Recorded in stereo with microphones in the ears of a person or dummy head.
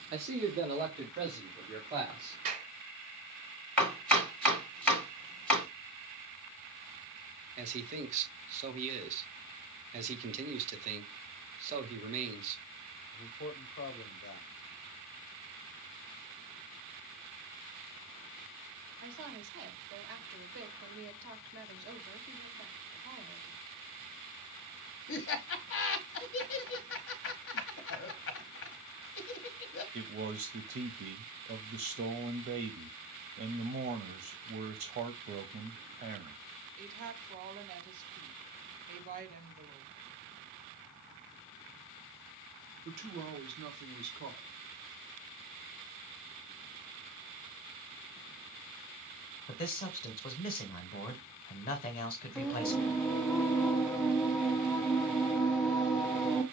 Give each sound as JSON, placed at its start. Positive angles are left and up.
{"t": 0.1, "sound": "a man speaking", "side_deg": -30, "distance_m": 0.5}
{"t": 2.5, "sound": "a clap", "side_deg": -35, "distance_m": 2.5}
{"t": 3.8, "sound": "chopping", "side_deg": 5, "distance_m": 1.9}
{"t": 7.6, "sound": "a man speaking", "side_deg": -35, "distance_m": 1.0}
{"t": 13.1, "sound": "a man speaking", "side_deg": 50, "distance_m": 0.7}
{"t": 19.0, "sound": "a woman speaking", "side_deg": -55, "distance_m": 1.7}
{"t": 25.1, "sound": "laughter", "side_deg": 60, "distance_m": 0.8}
{"t": 29.9, "sound": "a man speaking", "side_deg": -45, "distance_m": 0.6}
{"t": 36.8, "sound": "a woman speaking", "side_deg": -45, "distance_m": 1.3}
{"t": 42.9, "sound": "a man speaking", "side_deg": -50, "distance_m": 1.3}
{"t": 49.5, "sound": "a man speaking", "side_deg": 40, "distance_m": 0.8}
{"t": 52.4, "sound": "singing", "side_deg": 5, "distance_m": 1.0}